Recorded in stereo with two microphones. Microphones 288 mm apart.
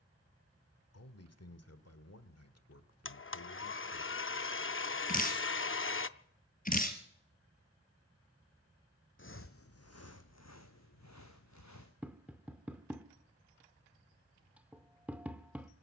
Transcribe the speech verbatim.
All these things have by one night's work been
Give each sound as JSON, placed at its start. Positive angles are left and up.
{"t": 0.9, "sound": "a man speaking", "side_deg": 60, "distance_m": 1.5}
{"t": 3.0, "sound": "a blender", "side_deg": 45, "distance_m": 0.6}
{"t": 5.1, "sound": "dripping", "side_deg": 30, "distance_m": 2.5}
{"t": 9.2, "sound": "footsteps", "side_deg": 45, "distance_m": 1.2}
{"t": 12.0, "sound": "tapping", "side_deg": -5, "distance_m": 0.8}